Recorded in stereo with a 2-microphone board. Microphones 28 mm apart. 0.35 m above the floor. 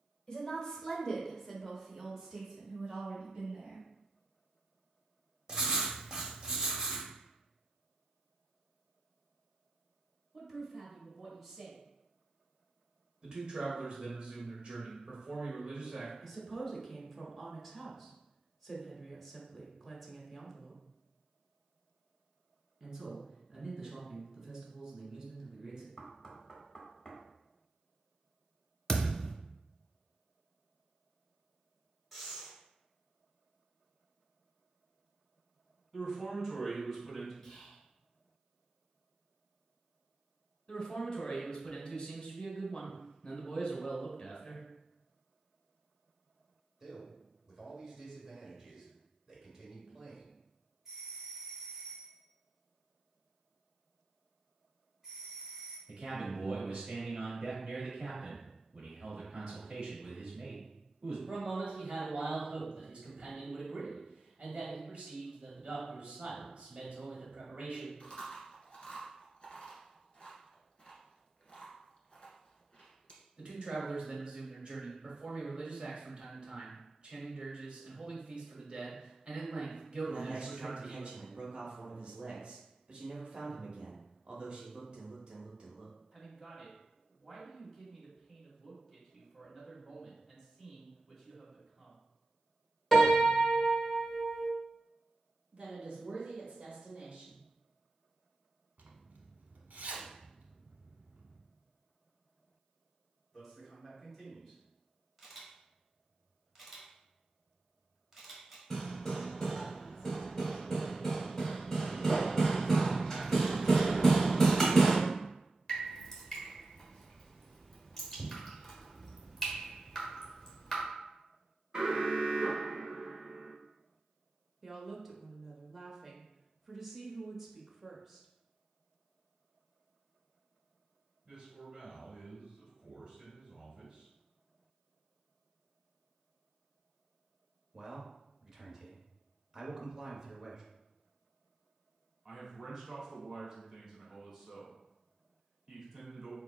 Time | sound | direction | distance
0.3 | a woman speaking | 30° left (ahead or behind) | 1.2 m
5.5 | writing | 20° right (ahead or behind) | 1.1 m
10.3 | a woman speaking | 5° left (ahead or behind) | 1.4 m
13.2 | a man speaking | 35° right (ahead or behind) | 1.0 m
16.2 | a woman speaking | centre (ahead or behind) | 1.1 m
22.8 | a man speaking | 20° right (ahead or behind) | 1.9 m
26.0 | knocking | 20° left (ahead or behind) | 1.1 m
28.9 | a thud | 20° left (ahead or behind) | 0.6 m
32.1 | breathing | 5° right (ahead or behind) | 1.2 m
35.9 | a man speaking | 10° right (ahead or behind) | 1.9 m
37.4 | whispering | 20° left (ahead or behind) | 1.2 m
40.7 | a man speaking | 40° left (ahead or behind) | 1.1 m
46.8 | a man speaking | 15° right (ahead or behind) | 1.5 m
50.9 | a doorbell | 10° right (ahead or behind) | 1.3 m
55.9 | a man speaking | 30° right (ahead or behind) | 1.2 m
61.3 | a man speaking | 35° right (ahead or behind) | 1.4 m
68.0 | chewing | 40° left (ahead or behind) | 1.6 m
73.4 | a man speaking | 35° right (ahead or behind) | 1.3 m
80.1 | a man speaking | 35° right (ahead or behind) | 1.0 m
86.1 | a man speaking | 10° left (ahead or behind) | 2 m
92.9 | a piano | 10° left (ahead or behind) | 0.8 m
95.5 | a woman speaking | 30° right (ahead or behind) | 1.2 m
98.8 | a zipper | 85° right | 0.8 m
103.3 | a man speaking | centre (ahead or behind) | 2 m
105.2 | a camera shutter | centre (ahead or behind) | 1.3 m
108.7 | hammering | 15° left (ahead or behind) | 1.6 m
115.7 | dripping | 15° left (ahead or behind) | 1.4 m
121.7 | an alarm | 25° right (ahead or behind) | 0.8 m
124.6 | a woman speaking | 5° right (ahead or behind) | 0.8 m
131.2 | a man speaking | 25° right (ahead or behind) | 1.6 m
137.7 | a man speaking | 20° right (ahead or behind) | 0.9 m
142.2 | a man speaking | 15° right (ahead or behind) | 1.6 m